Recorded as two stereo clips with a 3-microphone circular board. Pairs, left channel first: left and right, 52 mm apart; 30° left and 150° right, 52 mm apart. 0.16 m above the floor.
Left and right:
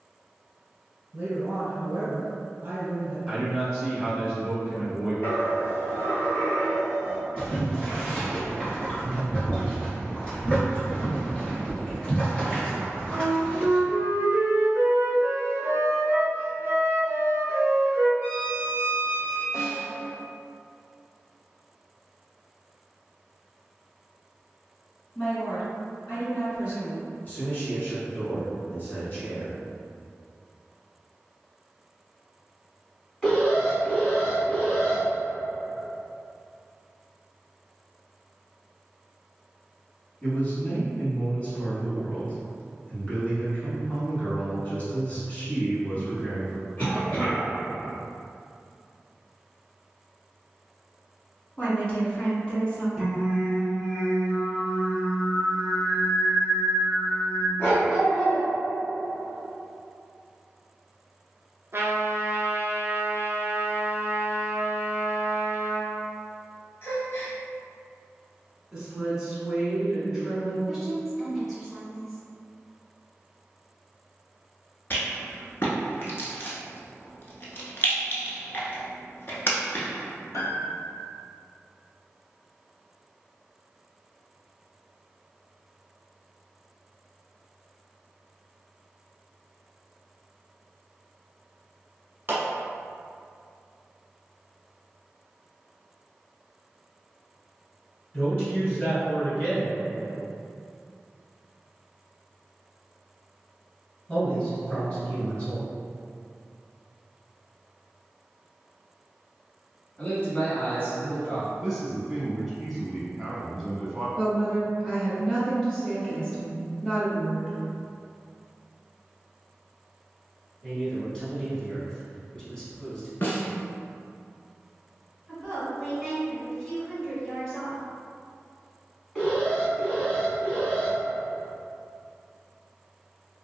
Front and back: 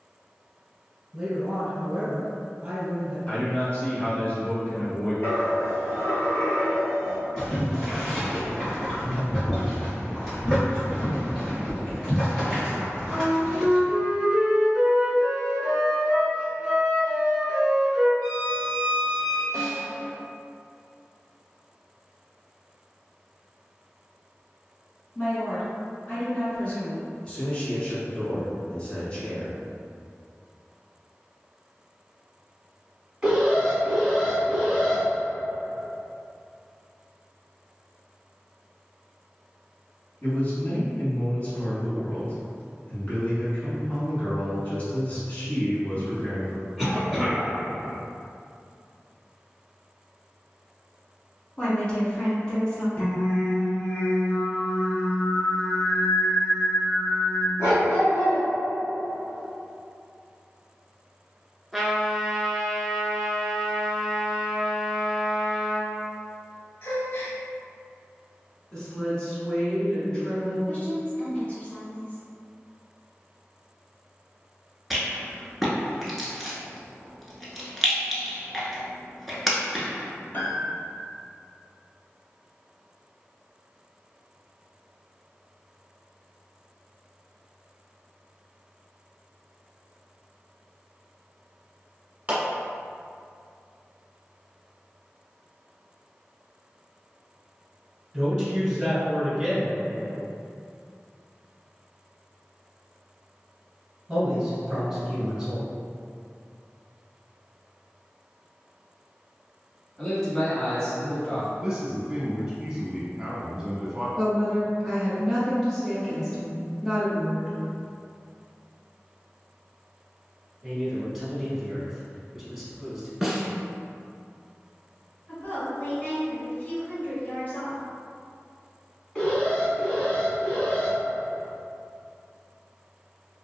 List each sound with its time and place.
1.1 s a woman speaking: 90° right, 1.4 m
3.3 s a man speaking: 5° left, 1.3 m
5.2 s a dropped coin: 60° left, 0.8 m
7.4 s boiling: 90° left, 1.4 m
13.1 s a flute: 80° right, 0.6 m
18.2 s a violin: 85° left, 1.7 m
19.5 s a snare drum: 100° left, 1.2 m
25.1 s a woman speaking: 85° left, 1.9 m
27.2 s a man speaking: 80° left, 1.4 m
33.2 s an alarm: 150° left, 1.6 m
40.2 s a man speaking: 50° left, 1.3 m
46.8 s a cough: 110° left, 1.4 m
51.6 s a woman speaking: 60° left, 1.1 m
53.0 s singing: 5° right, 0.9 m
57.6 s a dog barking: 40° left, 1.5 m
61.7 s a trumpet: 65° right, 0.6 m
66.8 s a gasp: 60° left, 0.9 m
68.7 s a woman speaking: 20° right, 1.1 m
70.7 s a woman speaking: 5° right, 1.8 m
74.9 s a rattle: 120° left, 0.7 m
80.3 s a piano: 75° left, 0.6 m
92.3 s a clap: 105° right, 1.0 m
98.1 s a woman speaking: 130° left, 1.5 m
104.1 s a man speaking: 140° left, 1.6 m
110.0 s a man speaking: 95° left, 1.1 m
111.6 s a man speaking: 175° left, 1.1 m
114.2 s a woman speaking: 120° left, 1.5 m
120.6 s a man speaking: 135° left, 1.1 m
123.2 s a snare drum: 130° left, 0.6 m
125.3 s a woman speaking: 20° left, 1.7 m
129.2 s an alarm: 55° left, 1.3 m